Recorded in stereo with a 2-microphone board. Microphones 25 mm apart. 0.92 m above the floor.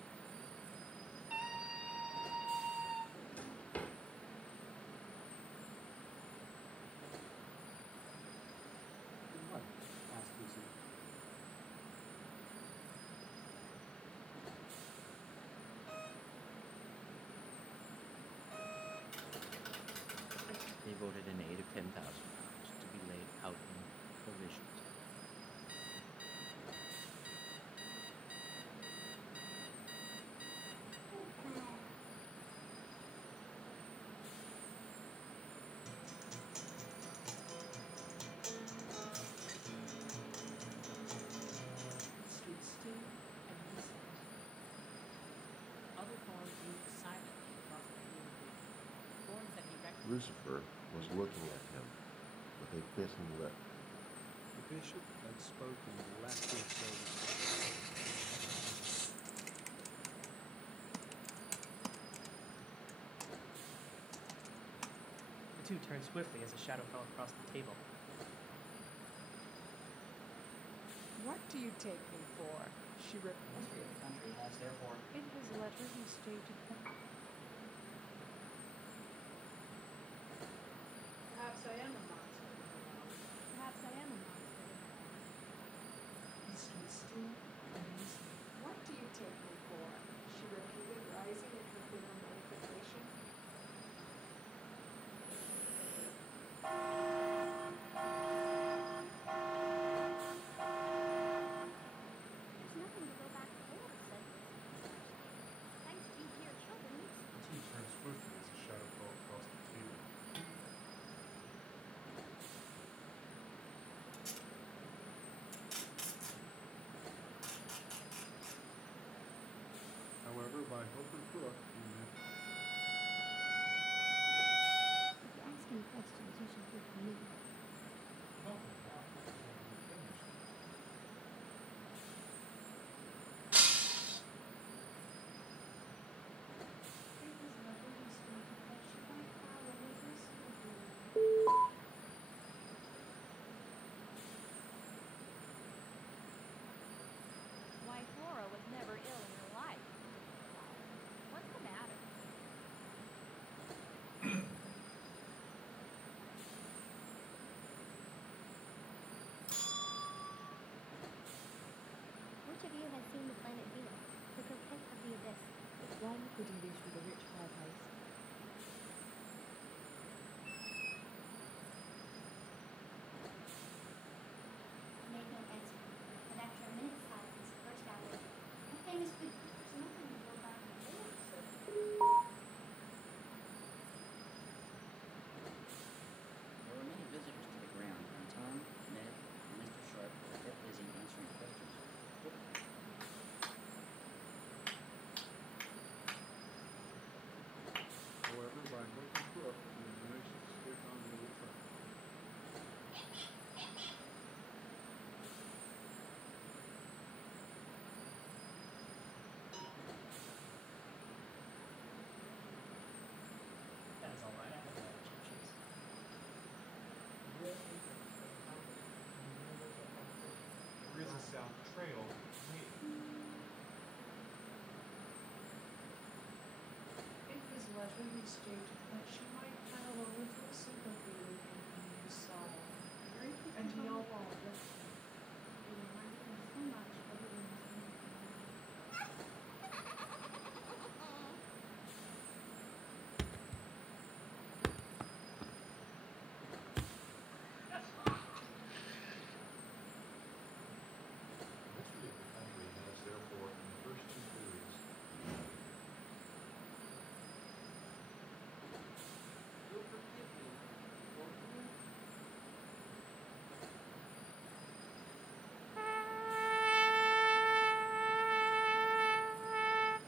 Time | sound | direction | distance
1.3 | a scream | 40° right (ahead or behind) | 4 m
3.1 | a drawer | 70° left (ahead or behind) | 1.7 m
9.3 | a man speaking | 25° right (ahead or behind) | 1.7 m
15.9 | a doorbell | 5° left (ahead or behind) | 6.5 m
19.1 | tapping | 15° left (ahead or behind) | 6.5 m
20.9 | a man speaking | 35° right (ahead or behind) | 0.6 m
25.7 | an alarm clock | 55° right (ahead or behind) | 0.9 m
31.1 | a child speaking | 40° right (ahead or behind) | 5 m
35.9 | a guitar | 20° right (ahead or behind) | 1.7 m
42.2 | a woman speaking | 50° right (ahead or behind) | 2 m
46.0 | a man speaking | 5° right (ahead or behind) | 0.8 m
50.0 | a man speaking | 50° left (ahead or behind) | 0.7 m
54.6 | a man speaking | 25° right (ahead or behind) | 0.5 m
56.3 | tearing paper | 10° left (ahead or behind) | 6.5 m
59.2 | typing on a keyboard | centre (ahead or behind) | 0.7 m
65.6 | a man speaking | 30° right (ahead or behind) | 0.9 m
71.2 | a woman speaking | 25° right (ahead or behind) | 0.6 m
73.5 | a man speaking | 40° right (ahead or behind) | 5.5 m
75.1 | a woman speaking | 50° right (ahead or behind) | 0.6 m
76.8 | a piano | 45° left (ahead or behind) | 1.3 m
81.3 | a woman speaking | 55° right (ahead or behind) | 4 m
83.5 | a woman speaking | 35° left (ahead or behind) | 0.7 m
86.5 | a woman speaking | 25° right (ahead or behind) | 4 m
88.5 | a woman speaking | 5° left (ahead or behind) | 2.5 m
95.0 | breathing | 60° right (ahead or behind) | 1.8 m
96.6 | a buzzer | 10° right (ahead or behind) | 6 m
102.6 | a woman speaking | 60° left (ahead or behind) | 0.6 m
107.3 | a man speaking | 15° right (ahead or behind) | 3 m
110.3 | dishes clattering | 50° right (ahead or behind) | 3.5 m
114.1 | tape being pulled | 5° left (ahead or behind) | 6.5 m
120.2 | a man speaking | 50° right (ahead or behind) | 1.7 m
122.2 | a violin | 10° left (ahead or behind) | 1.3 m
125.2 | a woman speaking | centre (ahead or behind) | 1.0 m
128.4 | a man speaking | 25° left (ahead or behind) | 3.5 m
133.5 | breaking glass | 75° right (ahead or behind) | 1.9 m
137.2 | a woman speaking | centre (ahead or behind) | 5 m
141.2 | an alarm | 40° left (ahead or behind) | 1.7 m
147.8 | a woman speaking | 50° left (ahead or behind) | 0.5 m
154.2 | throat clearing | 70° left (ahead or behind) | 2.5 m
159.5 | a bell | 35° left (ahead or behind) | 0.6 m
162.5 | a woman speaking | 60° left (ahead or behind) | 0.7 m
166.0 | a woman speaking | 5° right (ahead or behind) | 0.7 m
170.4 | a squeak | 15° left (ahead or behind) | 0.9 m
175.0 | a woman speaking | 15° left (ahead or behind) | 6.5 m
179.6 | a woman speaking | 50° left (ahead or behind) | 3.5 m
181.7 | an alarm | 30° right (ahead or behind) | 2.5 m
186.7 | a man speaking | 20° right (ahead or behind) | 1.5 m
192.5 | a clap | 55° left (ahead or behind) | 4 m
198.2 | a man speaking | 60° right (ahead or behind) | 1.9 m
202.9 | a squeak | 65° right (ahead or behind) | 2.5 m
209.5 | a cowbell | 40° right (ahead or behind) | 4.5 m
214.0 | a man speaking | 10° right (ahead or behind) | 5.5 m
217.2 | a man speaking | 65° left (ahead or behind) | 3.5 m
220.9 | a man speaking | 15° right (ahead or behind) | 4.5 m
222.8 | a ringtone | 15° right (ahead or behind) | 4.5 m
227.3 | a woman speaking | 10° left (ahead or behind) | 4.5 m
233.0 | a woman speaking | 35° right (ahead or behind) | 1.9 m
238.8 | laughter | 60° left (ahead or behind) | 1.5 m
243.2 | a thud | centre (ahead or behind) | 0.7 m
247.3 | a cough | 30° left (ahead or behind) | 4 m
251.6 | a man speaking | 70° left (ahead or behind) | 4 m
255.0 | a whoosh | 20° left (ahead or behind) | 5 m
259.7 | a woman speaking | 5° left (ahead or behind) | 3 m
265.8 | a trumpet | 45° right (ahead or behind) | 0.5 m